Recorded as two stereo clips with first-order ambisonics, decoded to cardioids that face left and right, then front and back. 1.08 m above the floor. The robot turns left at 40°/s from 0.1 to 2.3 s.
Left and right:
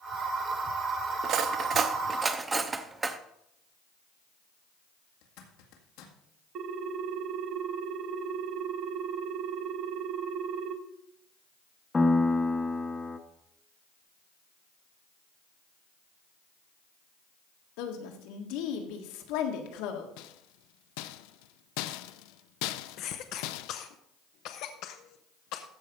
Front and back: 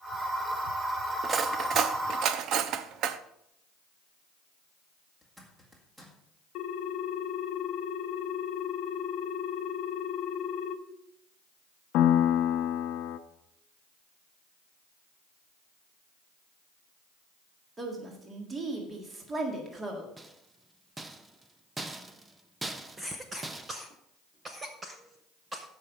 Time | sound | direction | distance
1.2 | cutlery clinking | 120° right | 0.5 m
5.2 | a zipper | 95° left | 2.0 m
6.5 | a ringtone | 40° right | 0.8 m
11.9 | a piano | 10° left | 0.7 m
17.8 | a woman speaking | 105° left | 1.7 m
20.2 | a rattle | 100° left | 0.5 m
23.0 | a cough | 105° left | 0.6 m